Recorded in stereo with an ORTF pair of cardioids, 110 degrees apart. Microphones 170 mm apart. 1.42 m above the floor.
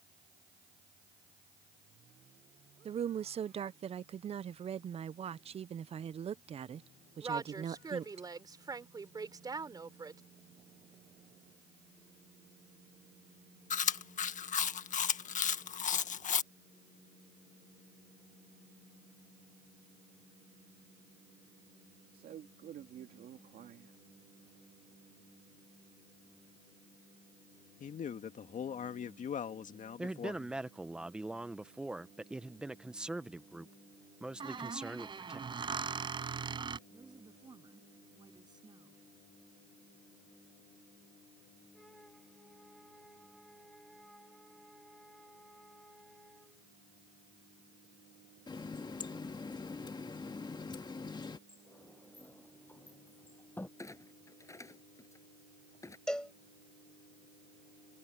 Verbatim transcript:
The room was so dark that I could not have read my watch even if I had looked at it, which Roger, I did not think. Roger, Scurvy Legs frankly breaks down over it. So good of you to inquire. He knew that the whole army of Buell was now There had been a medical lobby long before, but it had been a conservative group, mostly concerned with protecting... Those of the former, white as snow.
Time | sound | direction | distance
2.9 | a woman speaking | 35° right | ?
7.2 | a woman speaking | 20° right | ?
13.7 | chewing | 45° left | ?
22.1 | a man speaking | 60° right | ?
27.8 | a man speaking | 45° left | ?
30.0 | a man speaking | 5° right | ?
34.4 | a squeak | 30° right | ?
36.9 | a woman speaking | 25° right | ?
41.7 | a flute | straight ahead | ?
48.5 | a running tap | 25° left | ?
51.5 | a sliding door | 10° left | ?
53.8 | a clunk | 15° left | ?
56.1 | a cowbell | 5° left | ?